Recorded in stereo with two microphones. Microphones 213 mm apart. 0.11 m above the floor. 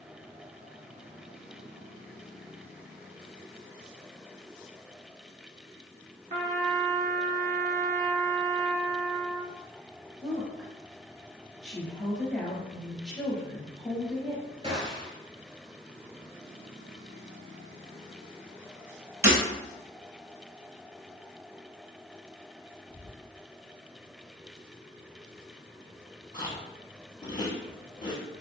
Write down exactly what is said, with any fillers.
Look, she held it out and the children holding it.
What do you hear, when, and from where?
6.3 s a trumpet: 40° right (ahead or behind), 0.6 m
10.2 s a woman speaking: centre (ahead or behind), 1.4 m
14.6 s a gunshot: 30° right (ahead or behind), 0.8 m
19.2 s breaking glass: 50° right (ahead or behind), 1.1 m
22.9 s whispering: 5° right (ahead or behind), 1.4 m
26.3 s chewing: 20° left (ahead or behind), 1.0 m